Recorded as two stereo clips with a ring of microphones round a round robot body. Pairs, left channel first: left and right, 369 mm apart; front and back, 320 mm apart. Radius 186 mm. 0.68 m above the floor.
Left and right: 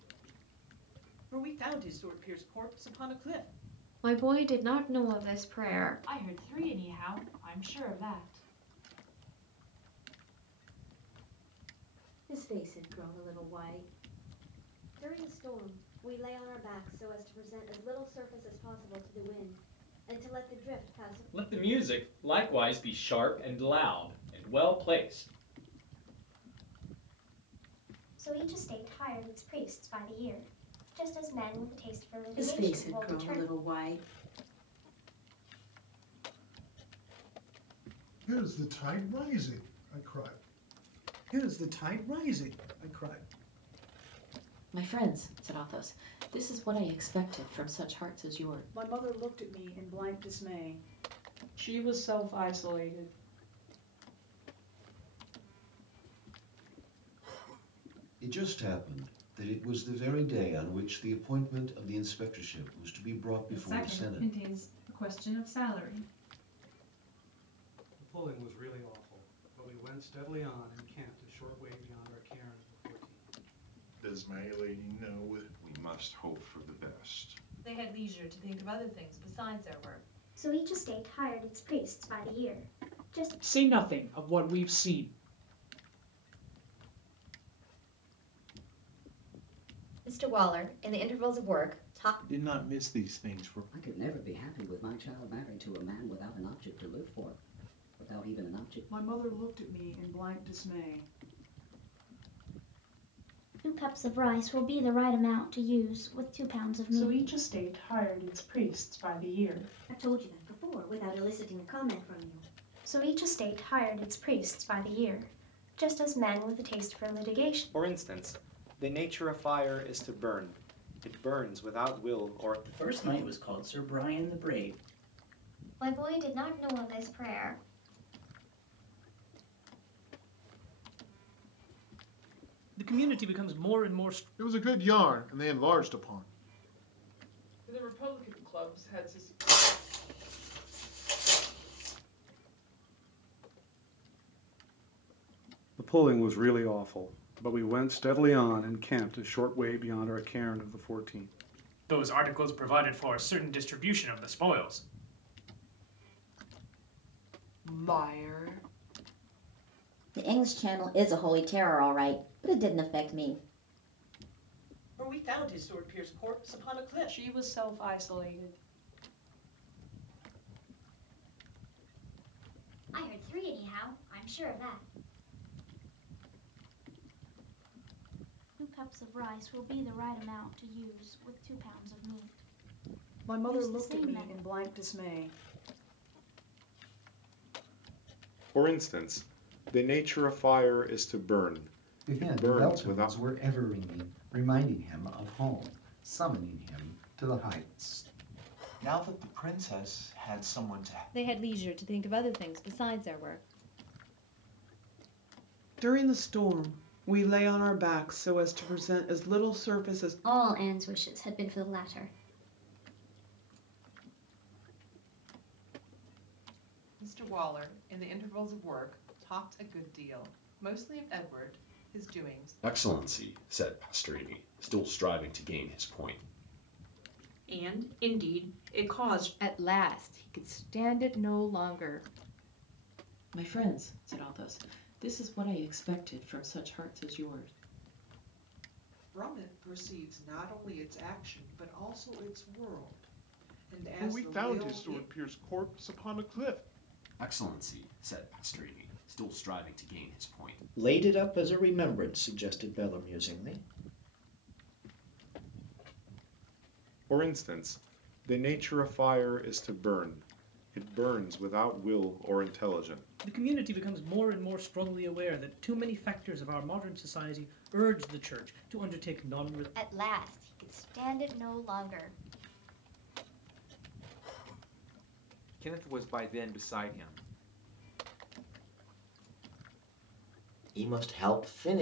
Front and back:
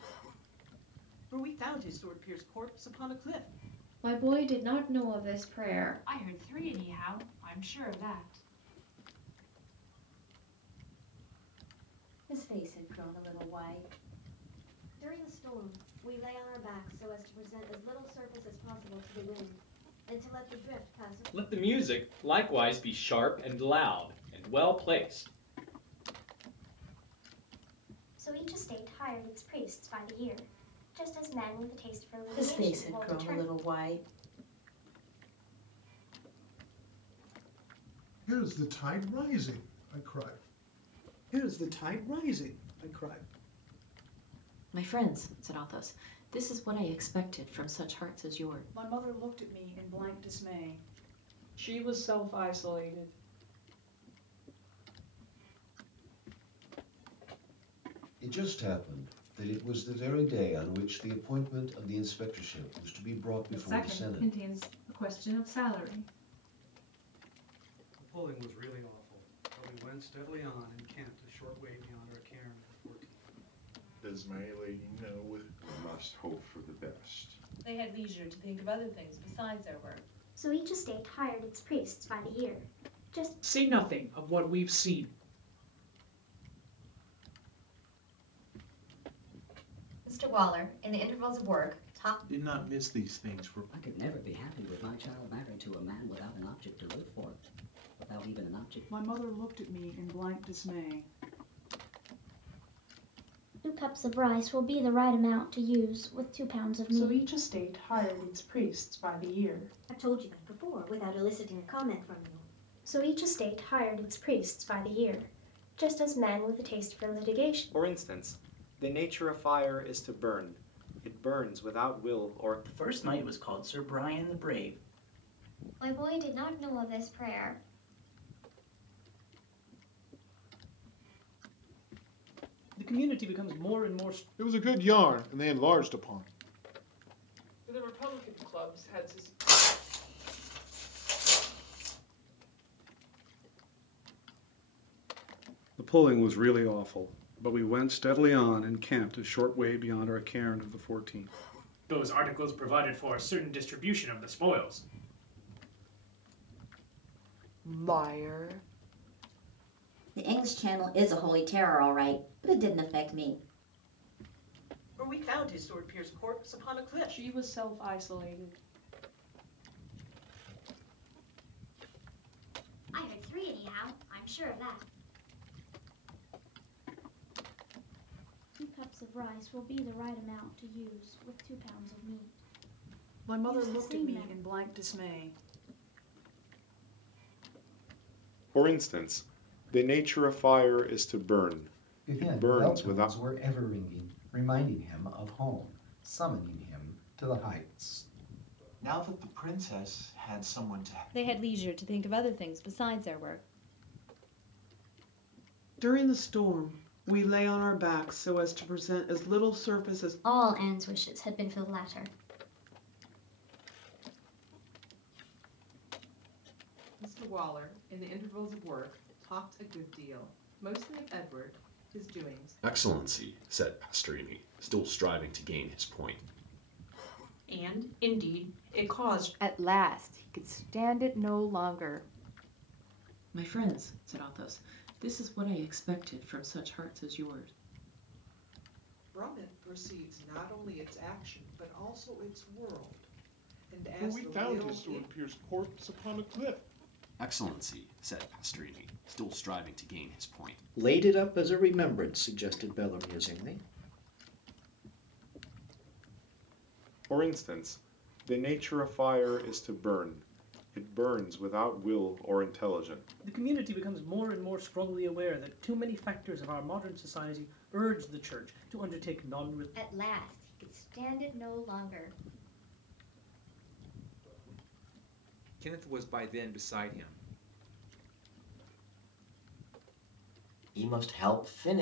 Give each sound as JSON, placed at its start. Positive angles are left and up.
{"t": 1.3, "sound": "a man speaking", "azimuth_deg": -30, "distance_m": 1.7}
{"t": 4.0, "sound": "a woman speaking", "azimuth_deg": -120, "distance_m": 1.2}
{"t": 6.1, "sound": "a woman speaking", "azimuth_deg": 5, "distance_m": 4.0}
{"t": 12.3, "sound": "a woman speaking", "azimuth_deg": -10, "distance_m": 2.0}
{"t": 15.0, "sound": "a woman speaking", "azimuth_deg": 5, "distance_m": 2.5}
{"t": 21.3, "sound": "a man speaking", "azimuth_deg": 40, "distance_m": 1.1}
{"t": 28.2, "sound": "a woman speaking", "azimuth_deg": 10, "distance_m": 5.0}
{"t": 32.4, "sound": "a woman speaking", "azimuth_deg": 25, "distance_m": 3.5}
{"t": 38.3, "sound": "a man speaking", "azimuth_deg": 35, "distance_m": 3.5}
{"t": 41.3, "sound": "a man speaking", "azimuth_deg": -40, "distance_m": 1.2}
{"t": 44.7, "sound": "a woman speaking", "azimuth_deg": -15, "distance_m": 1.4}
{"t": 48.7, "sound": "a woman speaking", "azimuth_deg": -175, "distance_m": 2.0}
{"t": 51.6, "sound": "a woman speaking", "azimuth_deg": -130, "distance_m": 1.9}
{"t": 58.2, "sound": "a man speaking", "azimuth_deg": -35, "distance_m": 2.0}
{"t": 63.5, "sound": "a woman speaking", "azimuth_deg": 35, "distance_m": 3.5}
{"t": 68.0, "sound": "a man speaking", "azimuth_deg": 20, "distance_m": 4.5}
{"t": 74.0, "sound": "a man speaking", "azimuth_deg": -90, "distance_m": 1.7}
{"t": 75.6, "sound": "a man speaking", "azimuth_deg": -80, "distance_m": 1.6}
{"t": 77.6, "sound": "a woman speaking", "azimuth_deg": 0, "distance_m": 3.5}
{"t": 80.4, "sound": "a woman speaking", "azimuth_deg": 40, "distance_m": 2.5}
{"t": 83.4, "sound": "a woman speaking", "azimuth_deg": -155, "distance_m": 1.1}
{"t": 90.0, "sound": "a woman speaking", "azimuth_deg": -155, "distance_m": 2.0}
{"t": 92.2, "sound": "a man speaking", "azimuth_deg": -155, "distance_m": 1.0}
{"t": 93.7, "sound": "a man speaking", "azimuth_deg": 35, "distance_m": 4.0}
{"t": 98.9, "sound": "a woman speaking", "azimuth_deg": 70, "distance_m": 1.2}
{"t": 103.6, "sound": "a woman speaking", "azimuth_deg": 130, "distance_m": 1.1}
{"t": 106.9, "sound": "a woman speaking", "azimuth_deg": 15, "distance_m": 4.5}
{"t": 109.9, "sound": "a woman speaking", "azimuth_deg": 25, "distance_m": 1.8}
{"t": 112.9, "sound": "a woman speaking", "azimuth_deg": -50, "distance_m": 1.8}
{"t": 117.7, "sound": "a man speaking", "azimuth_deg": 0, "distance_m": 1.2}
{"t": 122.7, "sound": "a man speaking", "azimuth_deg": 20, "distance_m": 2.5}
{"t": 125.8, "sound": "a woman speaking", "azimuth_deg": 0, "distance_m": 4.0}
{"t": 132.8, "sound": "a man speaking", "azimuth_deg": -75, "distance_m": 0.7}
{"t": 134.4, "sound": "a man speaking", "azimuth_deg": 60, "distance_m": 0.7}
{"t": 137.7, "sound": "a woman speaking", "azimuth_deg": 15, "distance_m": 3.0}
{"t": 139.4, "sound": "tearing paper", "azimuth_deg": 15, "distance_m": 4.0}
{"t": 145.8, "sound": "a man speaking", "azimuth_deg": 10, "distance_m": 0.7}
{"t": 151.9, "sound": "a man speaking", "azimuth_deg": -110, "distance_m": 1.4}
{"t": 157.7, "sound": "a woman speaking", "azimuth_deg": 105, "distance_m": 0.7}
{"t": 160.2, "sound": "a woman speaking", "azimuth_deg": -165, "distance_m": 0.9}
{"t": 165.0, "sound": "a man speaking", "azimuth_deg": 20, "distance_m": 3.0}
{"t": 167.1, "sound": "a woman speaking", "azimuth_deg": -90, "distance_m": 1.5}
{"t": 172.9, "sound": "a woman speaking", "azimuth_deg": 40, "distance_m": 3.0}
{"t": 178.6, "sound": "a woman speaking", "azimuth_deg": -70, "distance_m": 1.4}
{"t": 183.3, "sound": "a woman speaking", "azimuth_deg": 170, "distance_m": 0.9}
{"t": 188.6, "sound": "a man speaking", "azimuth_deg": 45, "distance_m": 0.7}
{"t": 192.1, "sound": "a man speaking", "azimuth_deg": -40, "distance_m": 1.9}
{"t": 198.8, "sound": "a man speaking", "azimuth_deg": -135, "distance_m": 2.5}
{"t": 201.1, "sound": "a woman speaking", "azimuth_deg": 45, "distance_m": 0.5}
{"t": 205.8, "sound": "a woman speaking", "azimuth_deg": -35, "distance_m": 0.8}
{"t": 210.2, "sound": "a woman speaking", "azimuth_deg": -25, "distance_m": 1.4}
{"t": 217.0, "sound": "a woman speaking", "azimuth_deg": -105, "distance_m": 1.7}
{"t": 222.6, "sound": "a man speaking", "azimuth_deg": 160, "distance_m": 0.7}
{"t": 227.5, "sound": "a woman speaking", "azimuth_deg": -30, "distance_m": 1.8}
{"t": 229.4, "sound": "a woman speaking", "azimuth_deg": 105, "distance_m": 0.5}
{"t": 233.3, "sound": "a woman speaking", "azimuth_deg": 150, "distance_m": 1.3}
{"t": 239.1, "sound": "a woman speaking", "azimuth_deg": -130, "distance_m": 1.9}
{"t": 244.0, "sound": "a man speaking", "azimuth_deg": 175, "distance_m": 0.8}
{"t": 247.2, "sound": "a man speaking", "azimuth_deg": 75, "distance_m": 1.1}
{"t": 250.8, "sound": "a man speaking", "azimuth_deg": 35, "distance_m": 1.2}
{"t": 257.1, "sound": "a man speaking", "azimuth_deg": -95, "distance_m": 0.6}
{"t": 263.2, "sound": "a man speaking", "azimuth_deg": -110, "distance_m": 0.8}
{"t": 269.8, "sound": "a woman speaking", "azimuth_deg": -65, "distance_m": 1.0}
{"t": 275.6, "sound": "a man speaking", "azimuth_deg": 170, "distance_m": 0.7}
{"t": 280.8, "sound": "a man speaking", "azimuth_deg": 0, "distance_m": 2.0}